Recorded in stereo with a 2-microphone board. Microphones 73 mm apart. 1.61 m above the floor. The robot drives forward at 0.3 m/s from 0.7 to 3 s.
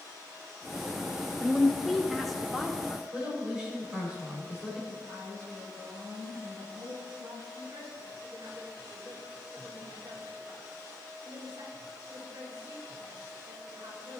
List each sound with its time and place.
1.4 s a woman speaking: centre (ahead or behind), 0.7 m
3.1 s a woman speaking: 15° right (ahead or behind), 7 m
4.9 s a woman speaking: 50° right (ahead or behind), 9 m
7.5 s a woman speaking: 65° right (ahead or behind), 8.5 m